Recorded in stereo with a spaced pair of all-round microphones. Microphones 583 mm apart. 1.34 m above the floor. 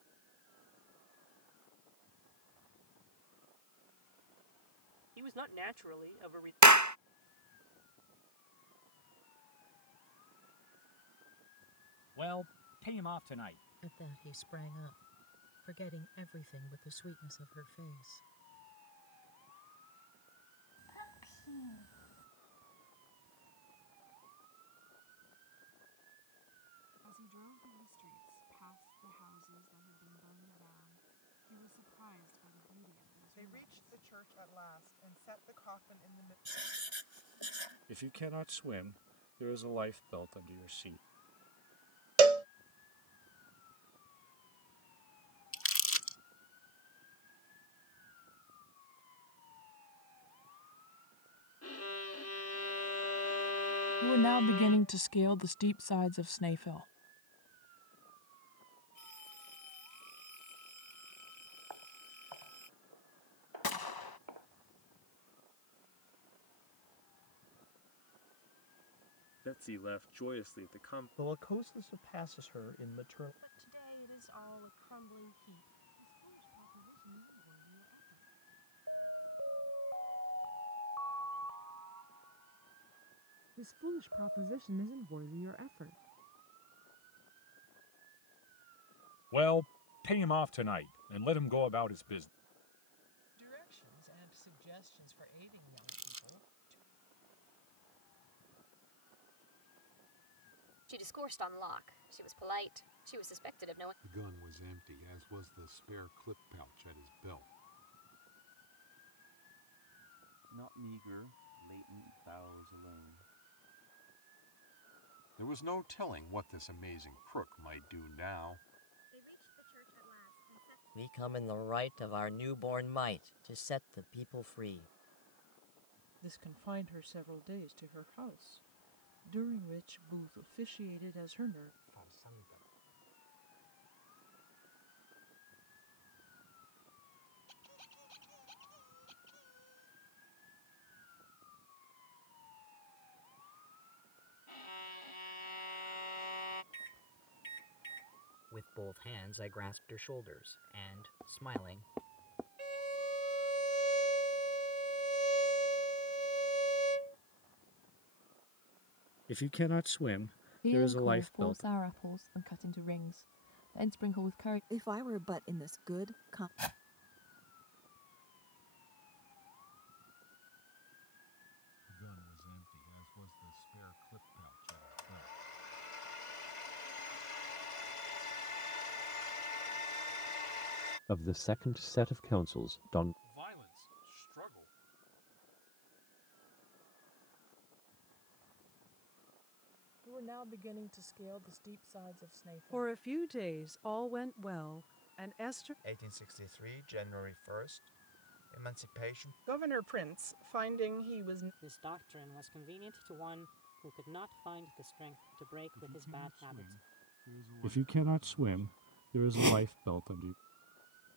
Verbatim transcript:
He was not naturally of a re- Well, pay him off tonight. At that he sprang up, forgetting everything but the sweetness of her face. Puppy. As he drove through the streets, past the houses that had been burned down, he was surprised by the beauty of these They ruins. Reached the church at last, and set the coffin in the middle. If you cannot swim, there is a life belt under your seat. We were now beginning to scale the steep sides of Snaefell. Betsy laughed joyously at the com- The Lycosa surpasses her in maternal- But today it is all a crumbling heap. This village population never worthy of effort. This foolish proposition isn't worthy your effort. Well, pay him off tonight, and let him go about his business. Directions and suggestions for aiding young people. She discoursed on Locke. She was polite. She was suspected of knowing... The gun was empty, as was the spare clip pouch at his belt. Not meager, latent vows alone. There was no telling what this amazing crook might do now. They reached the church at last and set... We come in the right of our newborn might to set the people free. This confined her several days to her house, during which Booth officiated as her nurse. With both hands, I grasped her shoulders, and, smiling, If you cannot swim, Peel there is a life belt. Four sour apples and cut into rings, then sprinkle with curry. If I were but in this good com- The gun was empty, as was the spare clip pouch at his belt. Of the second set of counsels, Don Violence, struggle. We were now beginning to scale the steep sides of Snaefell. For a few days, all went well, and Esther... eighteen sixty-three, January first, Emancipation. Governor Prince, finding he was... This doctrine was convenient to one who could not find the strength to break with his bad habits. If you cannot swim, there is a life belt under you.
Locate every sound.
5.2 s a man speaking: 90° right
6.6 s a clap: 30° right (ahead or behind)
12.2 s a man speaking: 55° left (ahead or behind)
13.8 s a woman speaking: 20° left (ahead or behind)
20.8 s a child speaking: 45° left (ahead or behind)
27.0 s a woman speaking: 35° right (ahead or behind)
33.4 s a woman speaking: 75° left (ahead or behind)
36.5 s writing: 50° right (ahead or behind)
37.9 s a man speaking: 75° right (ahead or behind)
42.2 s a cowbell: 75° right (ahead or behind)
45.5 s crumpling: 20° left (ahead or behind)
51.6 s a violin: 25° left (ahead or behind)
54.0 s a woman speaking: 40° left (ahead or behind)
59.0 s a phone ringing: 80° left
61.7 s footsteps: 45° right (ahead or behind); by 64.5 s 50° right (ahead or behind)
63.6 s a gunshot: 40° left (ahead or behind)
69.5 s a man speaking: 25° left (ahead or behind)
71.2 s a man speaking: 65° left (ahead or behind)
73.4 s a woman speaking: 35° left (ahead or behind)
76.0 s a woman speaking: 80° right
78.9 s an alarm: 30° right (ahead or behind)
83.6 s a woman speaking: 20° right (ahead or behind)
89.3 s a man speaking: 65° left (ahead or behind)
93.4 s a woman speaking: 45° right (ahead or behind)
95.8 s crumpling: 65° right (ahead or behind)
100.9 s a woman speaking: 70° right (ahead or behind)
104.0 s a man speaking: 35° right (ahead or behind)
110.5 s a man speaking: 55° right (ahead or behind)
115.4 s a man speaking: 45° left (ahead or behind)
119.1 s a woman speaking: 70° right (ahead or behind)
121.0 s a man speaking: 80° left
126.2 s a woman speaking: 70° right (ahead or behind)
131.8 s a man speaking: 35° right (ahead or behind)
137.5 s a squeak: 45° right (ahead or behind)
144.5 s a violin: 55° left (ahead or behind)
146.7 s a microwave: 50° left (ahead or behind)
148.5 s a man speaking: 5° left (ahead or behind)
151.2 s knocking: centre (ahead or behind)
152.6 s a violin: 65° right (ahead or behind)
159.3 s a man speaking: 20° left (ahead or behind)
160.6 s a woman speaking: 50° left (ahead or behind)
164.7 s a woman speaking: 5° right (ahead or behind)
166.6 s a whoosh: 50° left (ahead or behind)
171.9 s a man speaking: 30° left (ahead or behind)
174.7 s a blender: 60° left (ahead or behind)
181.1 s a man speaking: 5° left (ahead or behind)
183.2 s a man speaking: 60° right (ahead or behind)
190.1 s a woman speaking: 5° right (ahead or behind)
192.7 s a woman speaking: centre (ahead or behind)
195.8 s a man speaking: 60° left (ahead or behind)
199.5 s a woman speaking: 80° right
201.6 s a man speaking: 10° right (ahead or behind)
205.8 s a man speaking: 35° right (ahead or behind)
207.6 s a man speaking: 35° right (ahead or behind)
209.3 s a whoosh: 30° right (ahead or behind)